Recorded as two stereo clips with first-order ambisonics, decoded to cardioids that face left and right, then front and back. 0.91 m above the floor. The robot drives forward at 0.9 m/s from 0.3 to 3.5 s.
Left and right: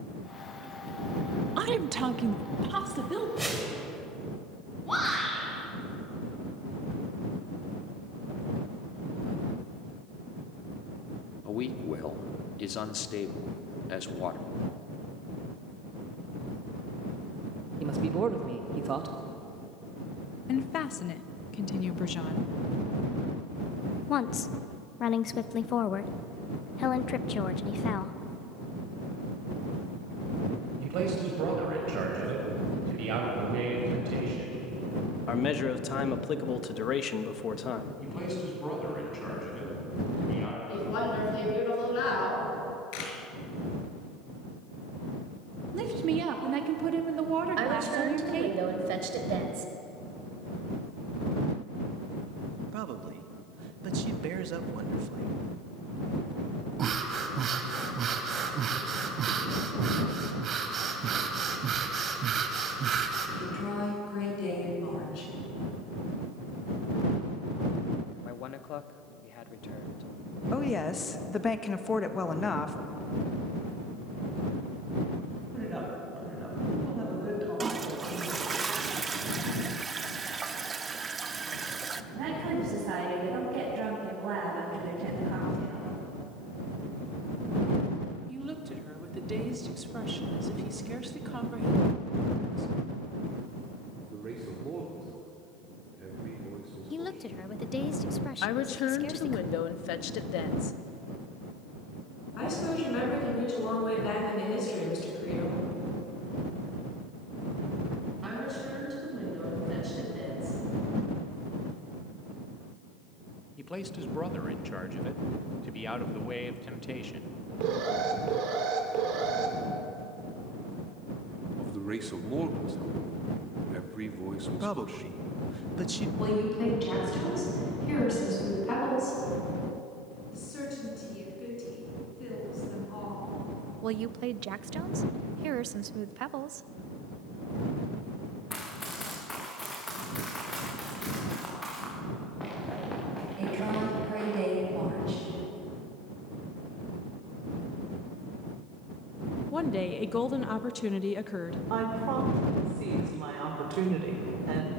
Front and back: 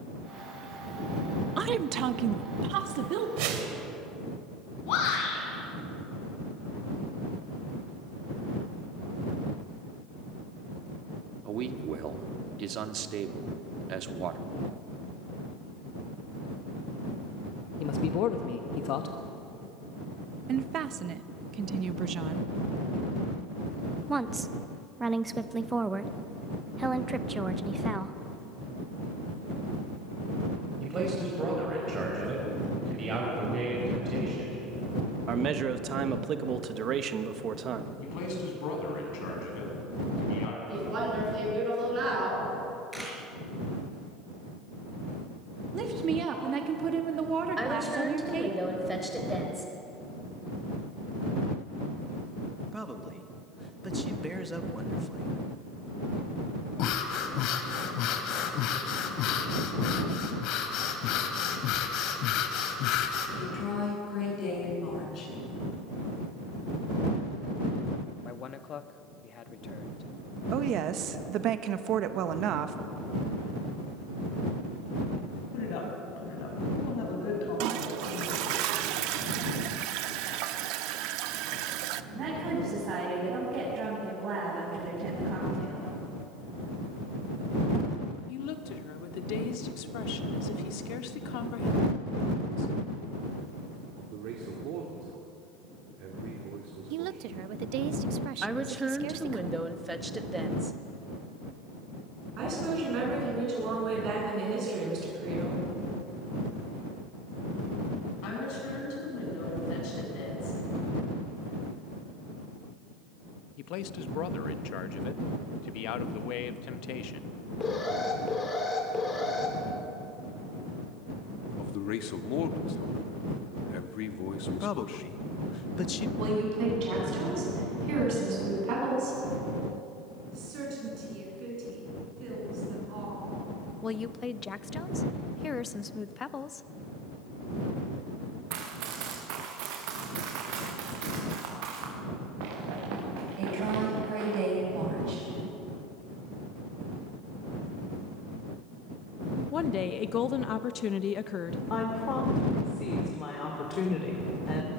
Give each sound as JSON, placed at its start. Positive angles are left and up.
{"t": 1.6, "sound": "a woman speaking", "azimuth_deg": -115, "distance_m": 0.6}
{"t": 3.4, "sound": "a whoosh", "azimuth_deg": -175, "distance_m": 2.5}
{"t": 4.9, "sound": "a shout", "azimuth_deg": 5, "distance_m": 7.5}
{"t": 11.4, "sound": "a man speaking", "azimuth_deg": 135, "distance_m": 1.4}
{"t": 17.8, "sound": "a man speaking", "azimuth_deg": -30, "distance_m": 0.9}
{"t": 20.5, "sound": "a woman speaking", "azimuth_deg": 135, "distance_m": 0.6}
{"t": 24.1, "sound": "a woman speaking", "azimuth_deg": 110, "distance_m": 0.6}
{"t": 30.8, "sound": "a man speaking", "azimuth_deg": -115, "distance_m": 5.0}
{"t": 35.3, "sound": "a man speaking", "azimuth_deg": 135, "distance_m": 1.1}
{"t": 38.0, "sound": "a man speaking", "azimuth_deg": 15, "distance_m": 7.0}
{"t": 40.7, "sound": "a woman speaking", "azimuth_deg": 120, "distance_m": 9.0}
{"t": 42.9, "sound": "a camera shutter", "azimuth_deg": 95, "distance_m": 5.5}
{"t": 45.7, "sound": "a woman speaking", "azimuth_deg": -130, "distance_m": 1.7}
{"t": 47.6, "sound": "a woman speaking", "azimuth_deg": -95, "distance_m": 4.0}
{"t": 52.7, "sound": "a man speaking", "azimuth_deg": -95, "distance_m": 1.1}
{"t": 56.8, "sound": "breathing", "azimuth_deg": -30, "distance_m": 2.0}
{"t": 63.4, "sound": "a woman speaking", "azimuth_deg": 55, "distance_m": 9.0}
{"t": 68.2, "sound": "a man speaking", "azimuth_deg": 55, "distance_m": 1.1}
{"t": 70.5, "sound": "a woman speaking", "azimuth_deg": 160, "distance_m": 1.1}
{"t": 75.5, "sound": "a woman speaking", "azimuth_deg": -5, "distance_m": 6.5}
{"t": 77.6, "sound": "a toilet flushing", "azimuth_deg": -160, "distance_m": 1.0}
{"t": 82.1, "sound": "a woman speaking", "azimuth_deg": -130, "distance_m": 6.5}
{"t": 88.3, "sound": "a woman speaking", "azimuth_deg": -10, "distance_m": 1.7}
{"t": 94.0, "sound": "a man speaking", "azimuth_deg": -155, "distance_m": 2.0}
{"t": 96.9, "sound": "a woman speaking", "azimuth_deg": 160, "distance_m": 0.6}
{"t": 98.4, "sound": "a woman speaking", "azimuth_deg": 100, "distance_m": 1.2}
{"t": 102.4, "sound": "a woman speaking", "azimuth_deg": 135, "distance_m": 9.0}
{"t": 108.2, "sound": "a woman speaking", "azimuth_deg": -15, "distance_m": 9.5}
{"t": 113.6, "sound": "a man speaking", "azimuth_deg": 10, "distance_m": 0.9}
{"t": 117.6, "sound": "an alarm", "azimuth_deg": -70, "distance_m": 3.0}
{"t": 121.6, "sound": "a man speaking", "azimuth_deg": -15, "distance_m": 1.5}
{"t": 124.6, "sound": "a man speaking", "azimuth_deg": -10, "distance_m": 0.6}
{"t": 126.2, "sound": "a woman speaking", "azimuth_deg": 155, "distance_m": 10.0}
{"t": 130.3, "sound": "a woman speaking", "azimuth_deg": 145, "distance_m": 9.5}
{"t": 133.8, "sound": "a woman speaking", "azimuth_deg": -70, "distance_m": 0.6}
{"t": 138.5, "sound": "running footsteps", "azimuth_deg": 170, "distance_m": 4.5}
{"t": 143.4, "sound": "a woman speaking", "azimuth_deg": -150, "distance_m": 5.0}
{"t": 149.5, "sound": "a woman speaking", "azimuth_deg": 25, "distance_m": 0.5}
{"t": 151.7, "sound": "a woman speaking", "azimuth_deg": -60, "distance_m": 2.0}